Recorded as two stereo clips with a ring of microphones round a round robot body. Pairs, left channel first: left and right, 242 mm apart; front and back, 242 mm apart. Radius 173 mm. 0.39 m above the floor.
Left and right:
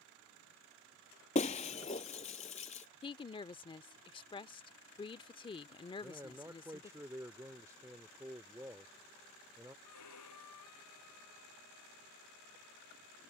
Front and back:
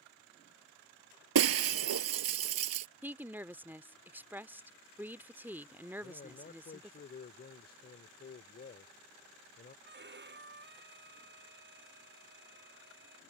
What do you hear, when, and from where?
1.4 s breaking glass: 160° left
3.0 s a woman speaking: 110° left
6.0 s a man speaking: 20° right
9.8 s a violin: 135° left